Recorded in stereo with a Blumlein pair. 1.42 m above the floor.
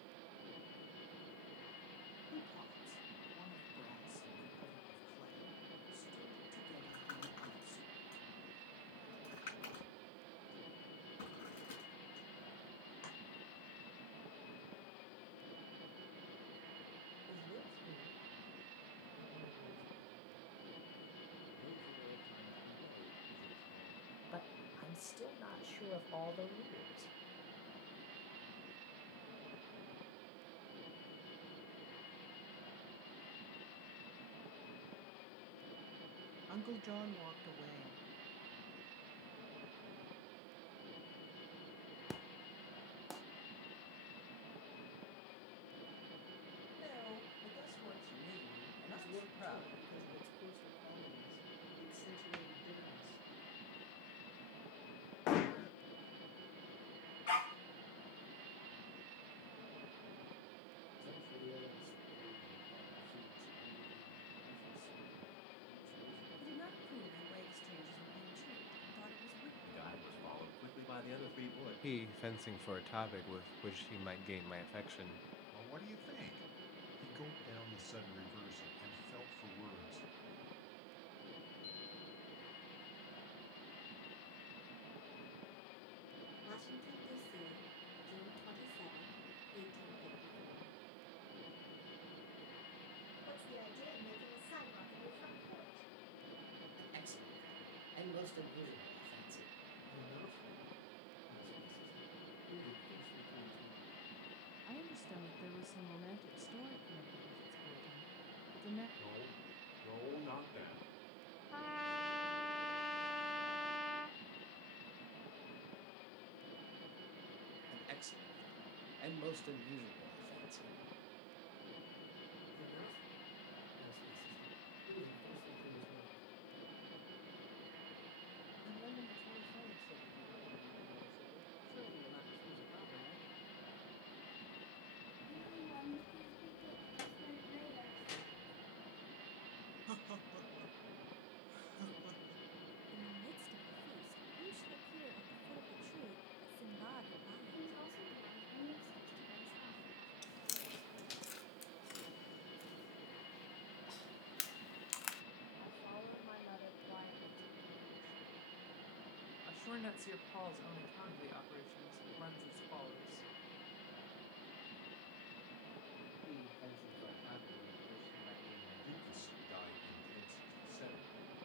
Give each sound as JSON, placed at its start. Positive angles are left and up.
{"t": 2.3, "sound": "a woman speaking", "azimuth_deg": 45, "distance_m": 1.8}
{"t": 6.8, "sound": "crumpling", "azimuth_deg": 55, "distance_m": 4.5}
{"t": 13.0, "sound": "chopping", "azimuth_deg": 55, "distance_m": 3.5}
{"t": 17.3, "sound": "a woman speaking", "azimuth_deg": -50, "distance_m": 1.4}
{"t": 21.6, "sound": "a man speaking", "azimuth_deg": 60, "distance_m": 0.5}
{"t": 24.3, "sound": "a man speaking", "azimuth_deg": 25, "distance_m": 1.7}
{"t": 36.5, "sound": "a woman speaking", "azimuth_deg": -30, "distance_m": 0.9}
{"t": 42.1, "sound": "an explosion", "azimuth_deg": 0, "distance_m": 0.7}
{"t": 46.8, "sound": "a woman speaking", "azimuth_deg": 35, "distance_m": 2.0}
{"t": 48.9, "sound": "a man speaking", "azimuth_deg": 60, "distance_m": 1.7}
{"t": 52.3, "sound": "a cupboard door", "azimuth_deg": -10, "distance_m": 0.6}
{"t": 55.3, "sound": "hammering", "azimuth_deg": 40, "distance_m": 0.6}
{"t": 57.3, "sound": "a dog barking", "azimuth_deg": 65, "distance_m": 3.0}
{"t": 61.0, "sound": "a man speaking", "azimuth_deg": 60, "distance_m": 3.0}
{"t": 66.4, "sound": "a woman speaking", "azimuth_deg": 30, "distance_m": 2.0}
{"t": 69.6, "sound": "a man speaking", "azimuth_deg": 45, "distance_m": 1.6}
{"t": 71.8, "sound": "a man speaking", "azimuth_deg": 15, "distance_m": 0.6}
{"t": 75.5, "sound": "a man speaking", "azimuth_deg": 5, "distance_m": 1.5}
{"t": 81.6, "sound": "a chime", "azimuth_deg": 65, "distance_m": 4.0}
{"t": 86.4, "sound": "a woman speaking", "azimuth_deg": 40, "distance_m": 2.0}
{"t": 93.3, "sound": "a woman speaking", "azimuth_deg": 50, "distance_m": 4.0}
{"t": 96.8, "sound": "a man speaking", "azimuth_deg": -65, "distance_m": 1.6}
{"t": 99.9, "sound": "a man speaking", "azimuth_deg": 65, "distance_m": 1.8}
{"t": 104.7, "sound": "a woman speaking", "azimuth_deg": 0, "distance_m": 0.8}
{"t": 109.0, "sound": "a man speaking", "azimuth_deg": 45, "distance_m": 2.5}
{"t": 111.5, "sound": "a trumpet", "azimuth_deg": 5, "distance_m": 0.7}
{"t": 117.7, "sound": "a man speaking", "azimuth_deg": -45, "distance_m": 0.9}
{"t": 122.5, "sound": "a man speaking", "azimuth_deg": 65, "distance_m": 4.5}
{"t": 128.6, "sound": "a man speaking", "azimuth_deg": 40, "distance_m": 1.4}
{"t": 135.2, "sound": "a child speaking", "azimuth_deg": 50, "distance_m": 1.7}
{"t": 139.9, "sound": "laughter", "azimuth_deg": -55, "distance_m": 0.5}
{"t": 142.9, "sound": "a woman speaking", "azimuth_deg": -35, "distance_m": 0.6}
{"t": 147.5, "sound": "a woman speaking", "azimuth_deg": 60, "distance_m": 1.7}
{"t": 150.2, "sound": "chewing", "azimuth_deg": 30, "distance_m": 0.5}
{"t": 155.6, "sound": "a woman speaking", "azimuth_deg": 60, "distance_m": 1.0}
{"t": 159.4, "sound": "a woman speaking", "azimuth_deg": 35, "distance_m": 1.3}
{"t": 166.2, "sound": "a man speaking", "azimuth_deg": 40, "distance_m": 1.8}
{"t": 168.8, "sound": "a man speaking", "azimuth_deg": 65, "distance_m": 2.5}